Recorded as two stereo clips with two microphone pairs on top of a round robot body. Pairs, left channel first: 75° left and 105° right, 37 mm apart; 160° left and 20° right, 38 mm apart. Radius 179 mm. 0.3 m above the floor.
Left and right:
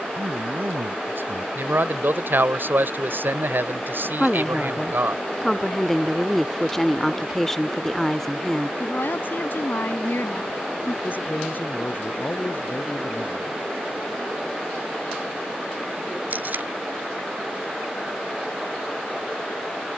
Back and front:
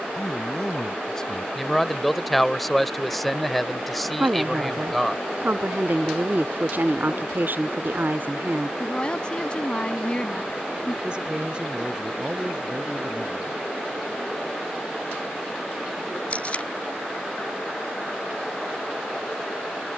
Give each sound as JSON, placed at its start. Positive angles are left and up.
{"t": 0.1, "sound": "a man speaking", "azimuth_deg": -125}
{"t": 1.6, "sound": "a man speaking", "azimuth_deg": -115}
{"t": 4.2, "sound": "a woman speaking", "azimuth_deg": 0}
{"t": 8.8, "sound": "a woman speaking", "azimuth_deg": 95}
{"t": 11.0, "sound": "a man speaking", "azimuth_deg": 45}
{"t": 16.3, "sound": "tape being pulled", "azimuth_deg": -145}